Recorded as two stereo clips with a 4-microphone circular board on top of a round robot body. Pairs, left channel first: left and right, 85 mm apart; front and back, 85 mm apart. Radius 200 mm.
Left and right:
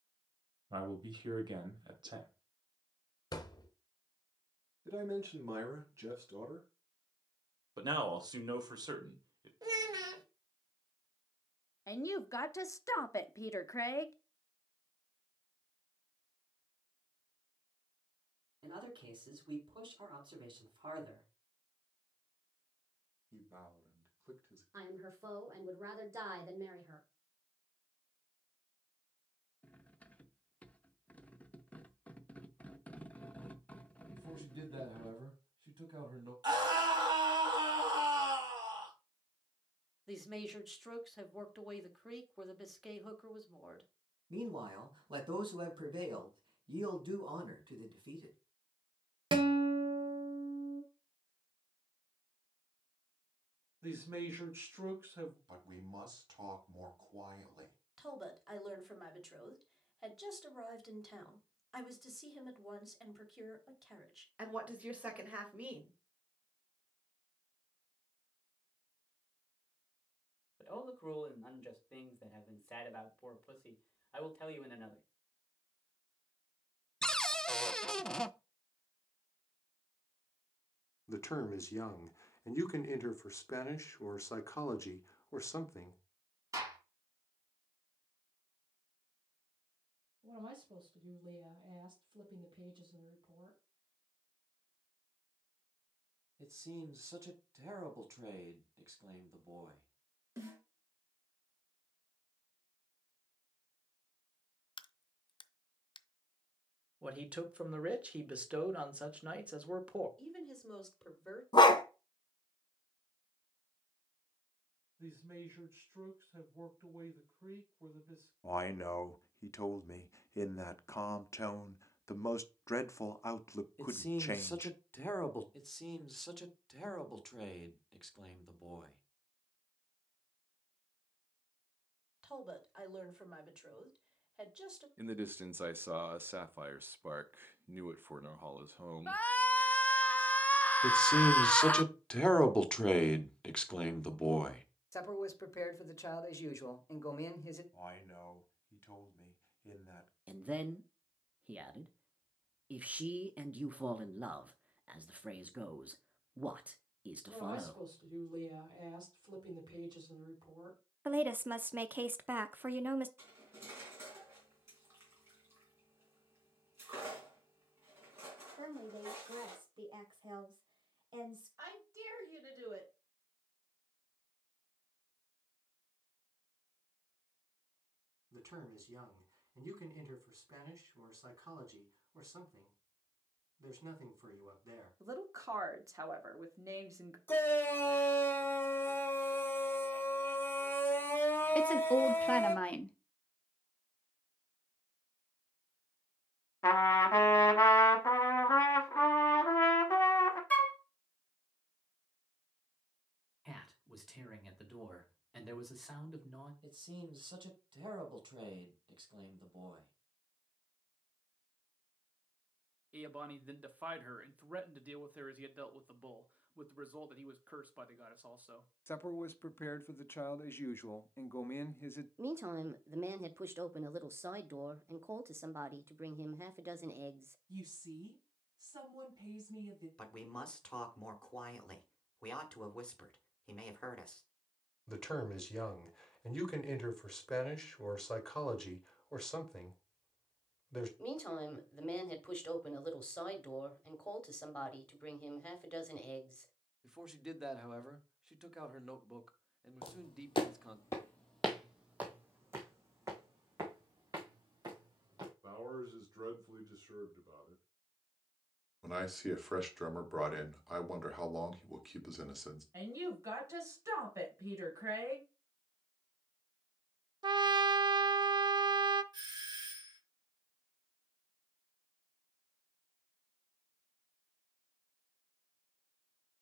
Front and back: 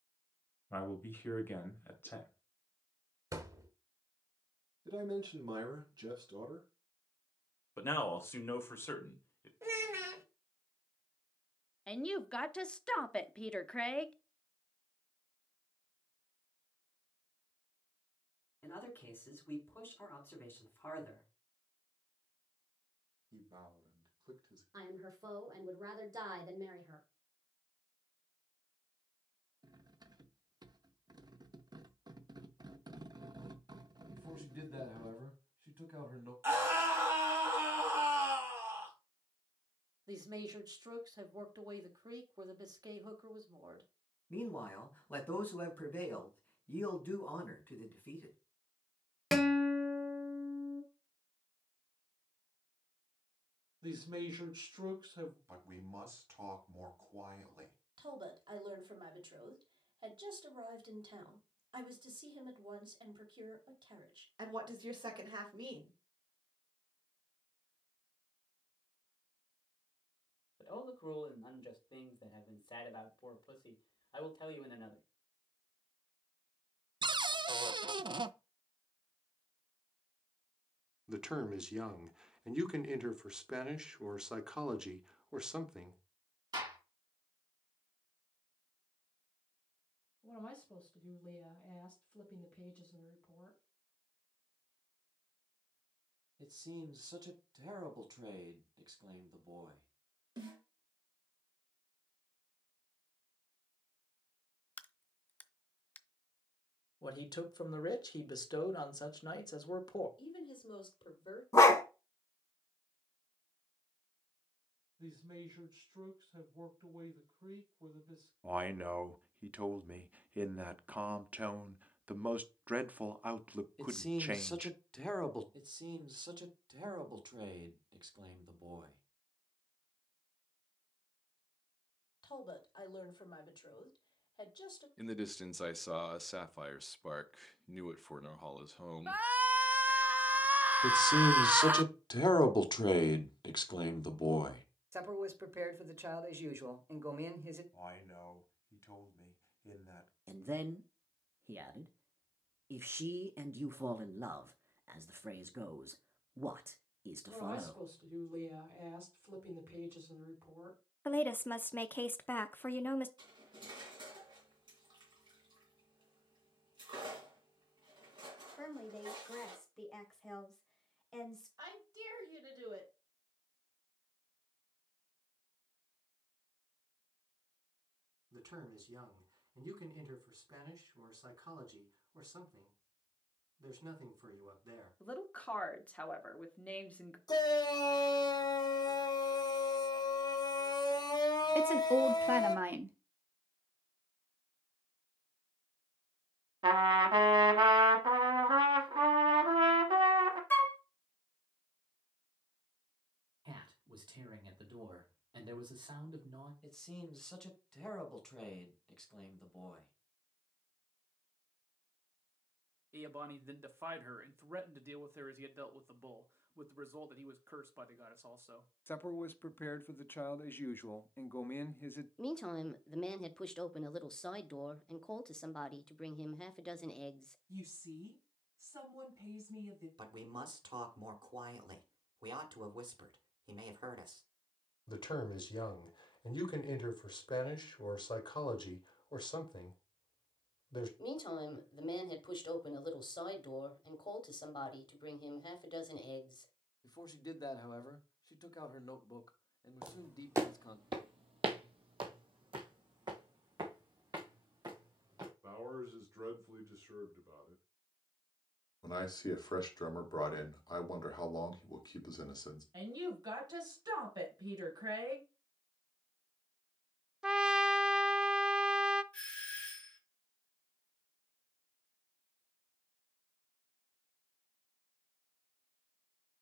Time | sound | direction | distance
0.7 | a man speaking | 65° right | 2 m
3.3 | a thud | 130° left | 1.1 m
4.8 | a man speaking | 145° right | 3 m
7.8 | a man speaking | 60° right | 1.9 m
9.6 | a child speaking | 125° right | 1.8 m
11.9 | a woman speaking | 75° left | 0.9 m
18.6 | a man speaking | 65° right | 3.5 m
23.3 | a man speaking | 150° right | 3.5 m
24.7 | a woman speaking | 140° right | 1.9 m
29.6 | cutlery clinking | 160° left | 0.8 m
34.1 | a man speaking | 110° right | 4 m
36.4 | a scream | 125° right | 3.5 m
40.1 | a man speaking | straight behind | 2 m
44.3 | a man speaking | 70° right | 3 m
49.3 | a guitar | 90° right | 1.4 m
53.8 | a man speaking | 150° right | 3.5 m
55.5 | a man speaking | 125° right | 3.5 m
58.0 | a woman speaking | straight behind | 3 m
64.4 | a woman speaking | 165° right | 2.5 m
70.6 | a man speaking | 15° left | 2 m
77.0 | a cupboard door | 170° left | 0.6 m
81.1 | a man speaking | 105° left | 1.2 m
86.5 | a gunshot | 140° right | 4.5 m
90.2 | a woman speaking | 75° right | 3 m
96.4 | a man speaking | 145° right | 3 m
100.4 | a snare drum | 145° right | 3.5 m
104.8 | a crack | 70° left | 0.6 m
107.0 | a man speaking | 20° right | 1.8 m
110.2 | a woman speaking | 10° left | 2 m
111.5 | a dog barking | 55° left | 0.9 m
115.0 | a man speaking | 145° right | 4 m
118.4 | a man speaking | 115° left | 1.0 m
123.8 | a man speaking | 70° left | 1.4 m
125.5 | a man speaking | 175° left | 1.6 m
132.2 | a woman speaking | 10° right | 2.5 m
135.0 | a man speaking | 90° right | 0.9 m
139.1 | a shout | 135° left | 0.9 m
140.8 | a man speaking | 15° left | 1.4 m
144.9 | a man speaking | 130° left | 1.4 m
147.7 | a man speaking | 30° left | 1.9 m
150.3 | a man speaking | 150° right | 1.0 m
157.3 | a woman speaking | 120° right | 3.5 m
161.1 | a woman speaking | 45° right | 1.0 m
163.2 | cutlery clinking | 150° right | 3 m
168.6 | a woman speaking | 85° right | 3 m
171.6 | a woman speaking | 140° right | 3.5 m
178.3 | a man speaking | 140° right | 4.5 m
185.0 | a woman speaking | 65° right | 1.8 m
187.3 | a shout | 30° left | 1.6 m
191.6 | a woman speaking | 150° left | 1.2 m
196.6 | a trumpet | 150° left | 1.0 m
200.5 | a flute | 40° left | 1.1 m
203.4 | a man speaking | straight behind | 2.5 m
206.6 | a man speaking | 85° right | 3 m
212.9 | a man speaking | 150° right | 1.5 m
218.9 | a man speaking | 50° left | 0.9 m
222.2 | a woman speaking | 75° right | 0.9 m
227.5 | a woman speaking | 130° right | 4 m
230.0 | a man speaking | 165° left | 1.9 m
234.9 | a man speaking | 5° left | 2.5 m
241.0 | a woman speaking | 15° left | 2 m
246.8 | a man speaking | 10° right | 1.4 m
249.8 | footsteps | 100° left | 1.0 m
255.4 | a man speaking | 130° right | 2.5 m
258.8 | a man speaking | 5° right | 2.0 m
262.7 | a woman speaking | 145° right | 4 m
267.2 | a trumpet | 100° right | 0.7 m
269.1 | a doorbell | 75° right | 3 m